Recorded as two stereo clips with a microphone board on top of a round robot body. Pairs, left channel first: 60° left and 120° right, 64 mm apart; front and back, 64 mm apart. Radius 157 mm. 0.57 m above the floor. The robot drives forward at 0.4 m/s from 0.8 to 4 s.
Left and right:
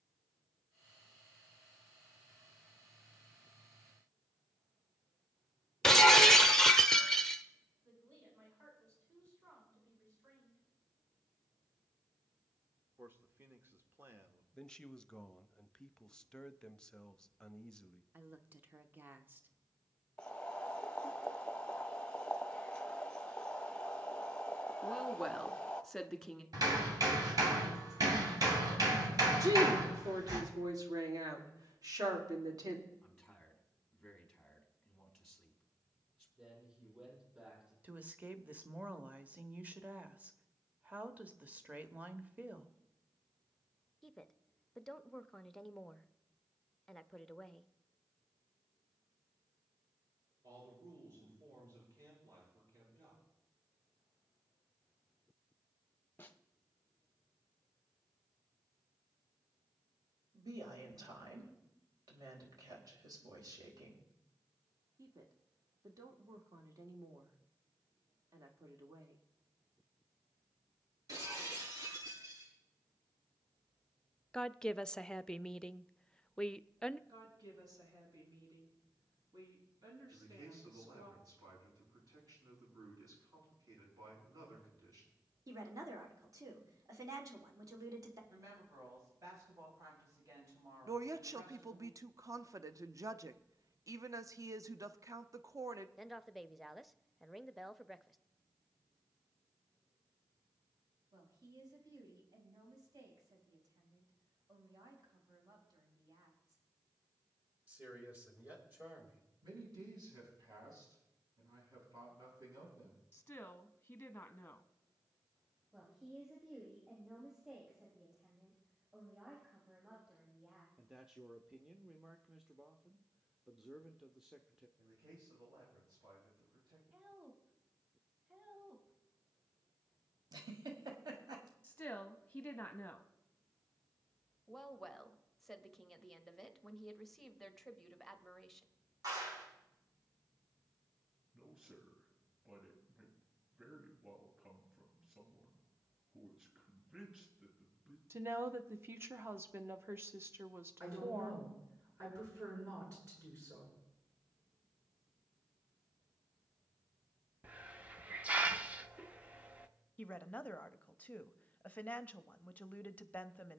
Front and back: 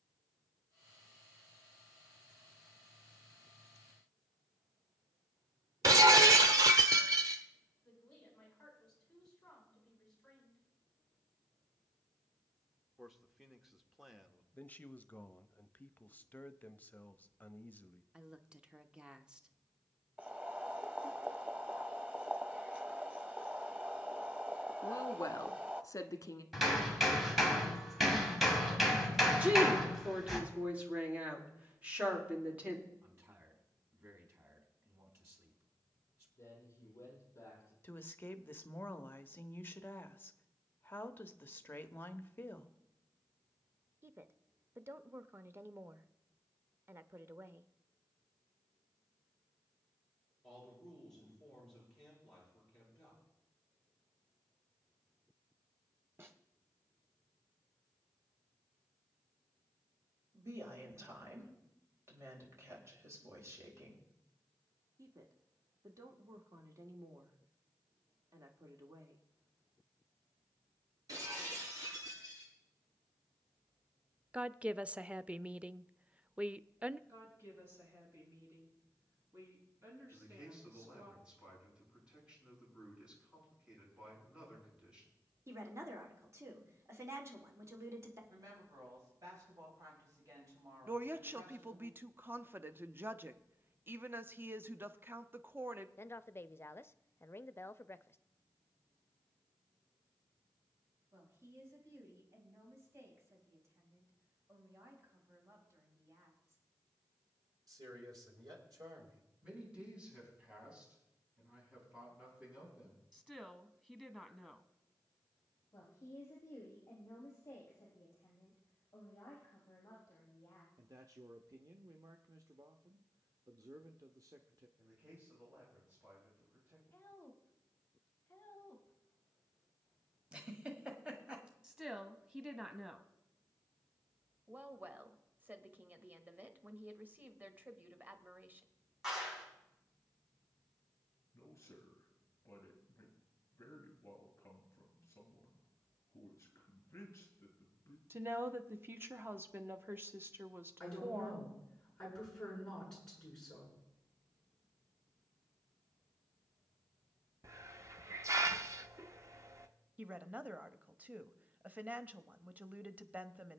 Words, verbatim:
The glee at my heart was too strong to be restrained. Of course, the Phoenix's plan... Then she was gone, and people stirred themselves uneasily. I looked at her aghast. Well, well, said the king. Gee! Thornton's voice rang out, sharp in the tin. I'm tired, very tired, and want to sleep. Then he went back to... To escape this moralizing, you should ask, how does the straight line feel? Keep it, but don't work on it anymore. And I put it away. All the rules and forms of camp life were kept up. Be I in time? Demanded Ketch, his voice shaking. Keep it, but don't work on it anymore. And I put it away. God give us a happy meeting. We un- God give us a happy meeting. We understand. In the case of the leopard spider, the protection of the brood is complicated by another condition. He read another article, too, a financial one, which alluded to... Th- Remember, girls, basketball practice again tomorrow. Nor yet shall people be too confident in judging, even as he is who doth count the corn and... Send off the babies, Alice, and ring the bell for breakfast. Well, he is a beauty, and no mistake, said the attendant. Only I'd cover him up during the acts. Serious and yet charming. Many days have passed, and I have thought nothing of them. Still, he did not know. Well, he is a beauty, and no mistake, said the attendant. Only I'd cover him up during the act. And that's your opinion, remarked Mister Boffin, observant of the secretary. In the case of the leopard spider, the protect... Help! Help! Still, he did not know. Well, well, said the king at the end of it, when he had received their tribute of admiration. No, sir, but it might very well come from someone who is convinced that the... To know that the future husband of her sister was to I don't form... know. I prefer not to do so. He read another article, too, a financial one, which alluded to Bentham and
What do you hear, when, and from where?
5.8 s breaking glass: 145° left, 0.7 m
7.8 s a woman speaking: 75° right, 7 m
13.0 s a man speaking: 95° right, 1.4 m
14.5 s a man speaking: straight ahead, 0.8 m
18.1 s a woman speaking: 115° right, 1.1 m
20.2 s boiling: 125° left, 1.1 m
24.8 s a woman speaking: 30° right, 1.3 m
26.5 s hammering: 90° right, 2.5 m
29.4 s a woman speaking: 115° right, 2.5 m
33.0 s a man speaking: 145° left, 3.5 m
36.4 s a man speaking: 45° right, 9 m
37.8 s a woman speaking: 55° right, 1.1 m
44.0 s a woman speaking: 140° left, 0.8 m
50.4 s a man speaking: 80° right, 9.5 m
56.2 s a snare drum: 125° left, 0.8 m
60.3 s a woman speaking: 135° right, 4 m
65.0 s a woman speaking: 150° right, 1.5 m
71.1 s breaking glass: 150° right, 7 m
74.3 s a woman speaking: 130° left, 0.6 m
77.1 s a woman speaking: 135° right, 6.5 m
80.1 s a man speaking: 105° right, 8.5 m
85.5 s a woman speaking: 140° right, 2.5 m
88.3 s a woman speaking: 155° right, 4 m
90.9 s a woman speaking: 130° right, 0.9 m
96.0 s a woman speaking: 30° right, 0.7 m
101.1 s a woman speaking: 135° right, 4.5 m
107.7 s a man speaking: 175° left, 4 m
109.4 s a man speaking: 105° right, 5 m
113.1 s a woman speaking: 110° left, 1.1 m
115.7 s a woman speaking: 40° right, 5.5 m
120.8 s a man speaking: 160° left, 1.0 m
124.8 s a man speaking: 125° right, 3.5 m
126.9 s a woman speaking: 50° right, 1.9 m
130.3 s a giggle: 105° right, 1.4 m
131.6 s a woman speaking: 110° left, 1.0 m
134.5 s a woman speaking: 145° left, 1.4 m
139.0 s a clap: 95° right, 5 m
141.3 s a man speaking: 45° right, 4.5 m
148.1 s a woman speaking: 145° right, 1.2 m
150.8 s a woman speaking: 80° right, 9 m
157.4 s a hiss: straight behind, 1.0 m
160.0 s a woman speaking: 120° left, 0.9 m